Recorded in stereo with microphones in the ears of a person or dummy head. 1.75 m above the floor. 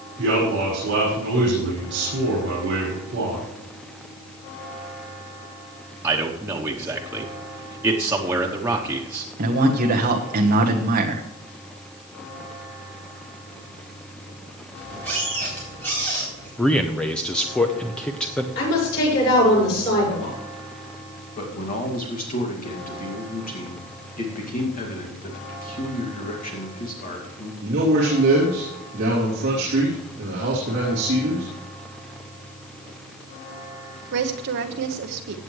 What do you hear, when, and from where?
0.2 s a man speaking: 60° right (ahead or behind), 5.5 m
6.0 s a man speaking: 10° right (ahead or behind), 0.9 m
9.4 s a man speaking: 45° right (ahead or behind), 1.3 m
14.8 s a squeak: 10° left (ahead or behind), 4 m
16.6 s a man speaking: 5° left (ahead or behind), 0.7 m
18.6 s a woman speaking: 70° left (ahead or behind), 7 m
21.4 s a man speaking: 40° left (ahead or behind), 2.5 m
27.6 s a man speaking: 50° right (ahead or behind), 3 m
34.1 s a woman speaking: 55° right (ahead or behind), 1.0 m